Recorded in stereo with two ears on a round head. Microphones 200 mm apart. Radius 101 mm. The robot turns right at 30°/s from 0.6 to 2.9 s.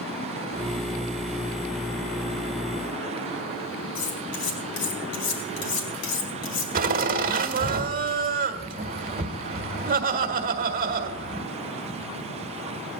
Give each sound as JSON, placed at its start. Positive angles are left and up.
{"t": 4.0, "sound": "cutlery clinking", "side_deg": 85, "distance_m": 2.5}
{"t": 6.7, "sound": "laughter", "side_deg": -35, "distance_m": 1.6}